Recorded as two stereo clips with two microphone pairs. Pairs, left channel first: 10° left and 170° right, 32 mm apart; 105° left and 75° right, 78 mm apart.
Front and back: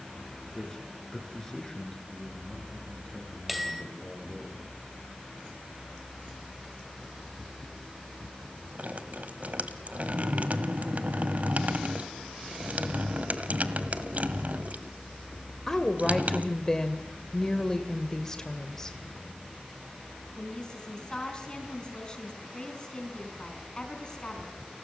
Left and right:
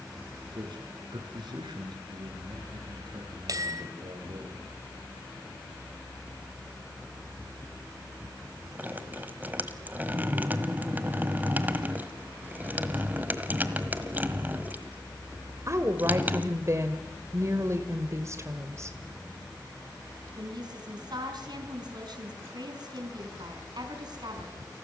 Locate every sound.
0.5 s a man speaking: 65° right, 5.5 m; by 4.5 s 70° right, 7.5 m
3.5 s a bell: 90° right, 2.5 m
8.8 s dripping: 140° right, 1.4 m
15.7 s a woman speaking: 60° right, 1.8 m
20.4 s a woman speaking: 60° right, 4.5 m